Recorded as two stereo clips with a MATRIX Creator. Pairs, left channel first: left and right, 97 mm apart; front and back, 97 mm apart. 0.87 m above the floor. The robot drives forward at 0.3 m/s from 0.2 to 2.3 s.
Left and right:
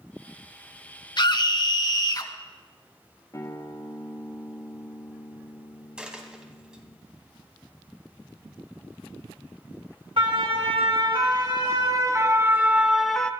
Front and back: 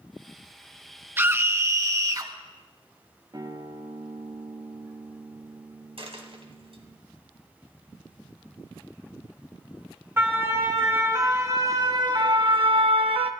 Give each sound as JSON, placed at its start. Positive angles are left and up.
{"t": 1.2, "sound": "a scream", "azimuth_deg": 115, "distance_m": 1.0}
{"t": 3.3, "sound": "a guitar", "azimuth_deg": 145, "distance_m": 2.0}
{"t": 6.0, "sound": "a dropped coin", "azimuth_deg": -170, "distance_m": 2.5}
{"t": 10.2, "sound": "a siren", "azimuth_deg": -115, "distance_m": 2.0}